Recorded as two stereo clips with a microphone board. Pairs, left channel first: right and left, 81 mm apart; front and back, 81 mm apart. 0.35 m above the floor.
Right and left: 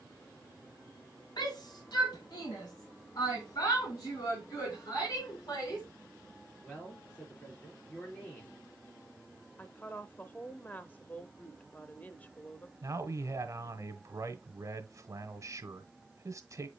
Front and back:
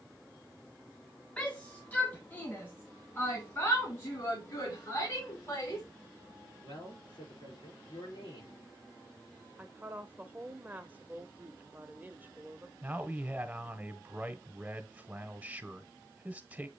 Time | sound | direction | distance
1.4 | a shout | 75° right | 2.5 m
6.6 | a man speaking | 25° right | 6 m
9.6 | a woman speaking | 135° right | 1.0 m
12.8 | a man speaking | 115° left | 1.2 m